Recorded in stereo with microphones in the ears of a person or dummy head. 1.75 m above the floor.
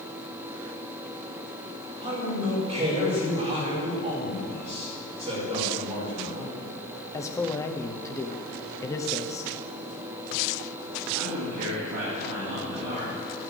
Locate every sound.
2.0 s a man speaking: 35° right (ahead or behind), 5.5 m
7.1 s a man speaking: 15° left (ahead or behind), 0.8 m
11.1 s a man speaking: 65° right (ahead or behind), 3.5 m